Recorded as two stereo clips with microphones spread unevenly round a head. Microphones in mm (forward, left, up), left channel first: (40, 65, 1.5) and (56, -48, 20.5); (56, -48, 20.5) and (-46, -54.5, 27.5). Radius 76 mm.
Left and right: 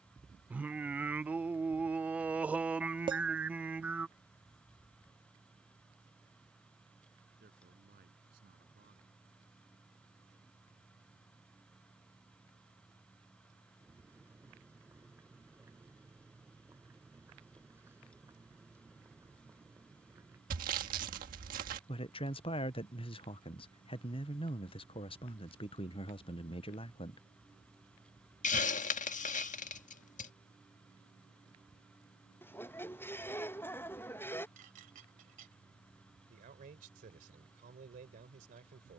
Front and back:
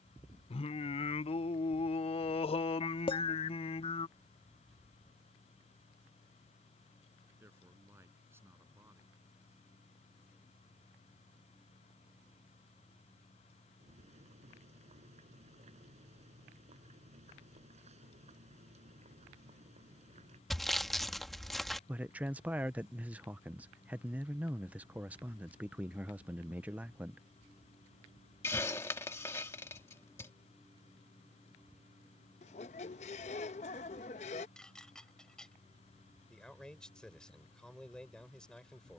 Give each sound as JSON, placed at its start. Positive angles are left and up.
{"t": 0.5, "sound": "singing", "azimuth_deg": 0}
{"t": 3.1, "sound": "a clink", "azimuth_deg": -35}
{"t": 7.4, "sound": "a man speaking", "azimuth_deg": -110}
{"t": 13.8, "sound": "boiling", "azimuth_deg": -160}
{"t": 20.5, "sound": "sawing", "azimuth_deg": -85}
{"t": 21.9, "sound": "a man speaking", "azimuth_deg": 105}
{"t": 28.4, "sound": "a hiss", "azimuth_deg": 80}
{"t": 32.4, "sound": "a squeak", "azimuth_deg": 20}
{"t": 34.6, "sound": "dishes clattering", "azimuth_deg": -80}
{"t": 36.3, "sound": "a man speaking", "azimuth_deg": -80}